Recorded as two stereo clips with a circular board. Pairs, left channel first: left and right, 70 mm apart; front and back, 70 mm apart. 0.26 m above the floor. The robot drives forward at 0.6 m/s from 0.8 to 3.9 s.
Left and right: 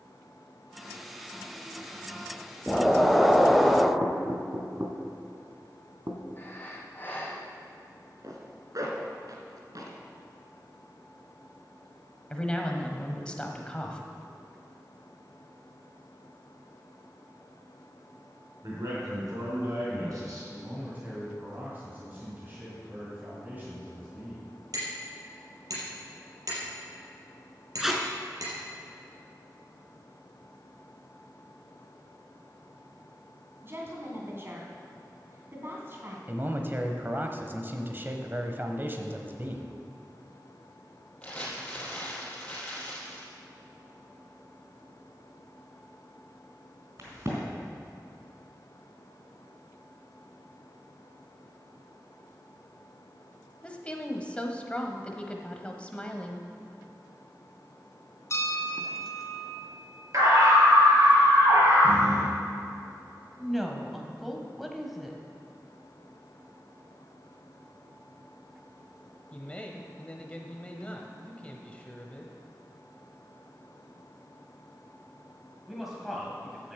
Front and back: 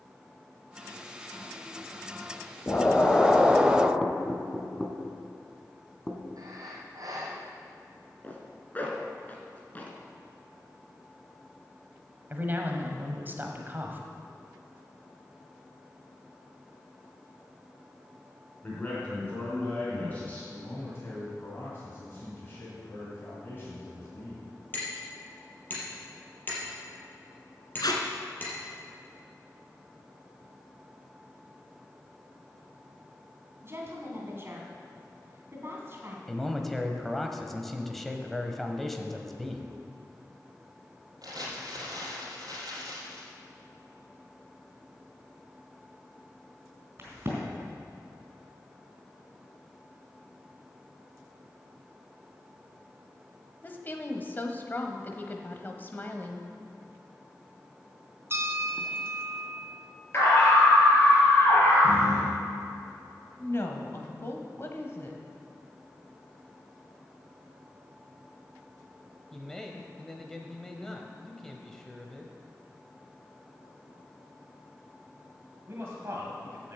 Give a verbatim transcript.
Every now and then one would stop to cough. Regret confirmed diagnosis. Momentary paroxysm seemed to shake the very foundations of his being. Gentlemen of the jury, the vast tract. A momentary paroxysm seemed to shake the very foundations of his being. This feeling was so strong that he could not help smiling. No, Uncle, what is it? He may, and then again he may not. You can't be sure of it. We must follow, Uncle Bear.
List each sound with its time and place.
2.7 s an explosion: straight ahead, 0.9 m; by 3.9 s 175° left, 0.9 m
4.0 s knocking: 90° right, 1.4 m
6.4 s breathing: 150° left, 2.5 m
8.2 s a zipper: 65° right, 1.6 m
12.3 s a man speaking: 155° left, 1.3 m
18.6 s a man speaking: 65° right, 3.5 m
20.5 s a man speaking: 40° right, 2 m
24.7 s hammering: 60° right, 4 m
27.8 s tape being pulled: 5° right, 1.3 m
33.6 s a woman speaking: 135° right, 2.5 m
36.3 s a man speaking: 85° right, 1.1 m
41.2 s crumpling: 160° left, 3 m
47.0 s a crack: 130° right, 3.5 m
53.6 s a woman speaking: 30° left, 1.1 m
58.3 s a bell: 130° left, 1.5 m
60.1 s a scream: 50° right, 4.5 m
63.4 s a woman speaking: straight ahead, 1.2 m
69.3 s a man speaking: 70° left, 0.9 m
75.7 s a man speaking: straight behind, 1.5 m